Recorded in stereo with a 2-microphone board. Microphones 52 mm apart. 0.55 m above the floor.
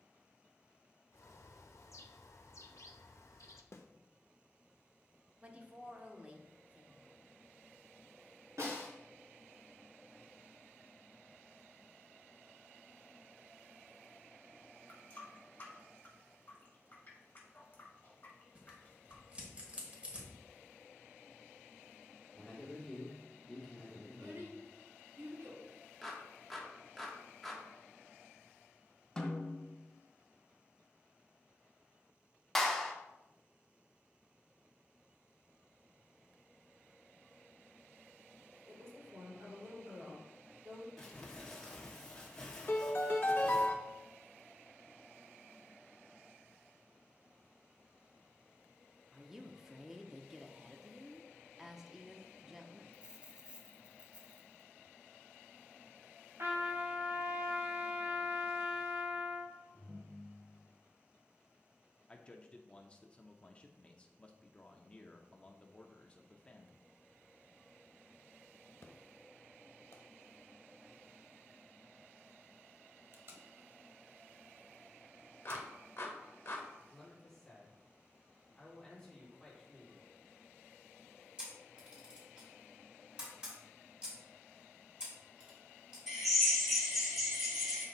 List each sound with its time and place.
1.1 s a bird: 75° left (ahead or behind), 0.5 m
3.7 s a snare drum: 60° left (ahead or behind), 0.6 m
5.4 s a woman speaking: 30° right (ahead or behind), 1.0 m
8.6 s a snare drum: 80° right, 2.5 m
14.9 s a running tap: 35° left (ahead or behind), 1.8 m
18.6 s tearing paper: 25° right (ahead or behind), 1.3 m
22.3 s a man speaking: 5° left (ahead or behind), 1.5 m
24.1 s a child speaking: 75° right (ahead or behind), 3 m
26.0 s a clap: centre (ahead or behind), 1.1 m
29.2 s a snare drum: 10° left (ahead or behind), 1.5 m
32.5 s a clap: 5° left (ahead or behind), 1.1 m
38.7 s a woman speaking: 60° right (ahead or behind), 2.5 m
41.0 s crumpling: 10° left (ahead or behind), 1.4 m
42.7 s a piano: 40° left (ahead or behind), 0.7 m
49.1 s a woman speaking: 10° right (ahead or behind), 0.6 m
52.9 s a dropped coin: 20° right (ahead or behind), 0.9 m
56.4 s a trumpet: 55° right (ahead or behind), 2.5 m
59.7 s a ringtone: 65° right (ahead or behind), 2.5 m
62.1 s a man speaking: 20° left (ahead or behind), 0.7 m
68.8 s an explosion: 55° left (ahead or behind), 0.6 m
73.1 s tape being pulled: 50° right (ahead or behind), 0.9 m
75.5 s a clap: 55° left (ahead or behind), 1.2 m
76.9 s a man speaking: 10° left (ahead or behind), 1.8 m
81.4 s a camera shutter: 20° right (ahead or behind), 2.5 m
86.1 s a drill: centre (ahead or behind), 3 m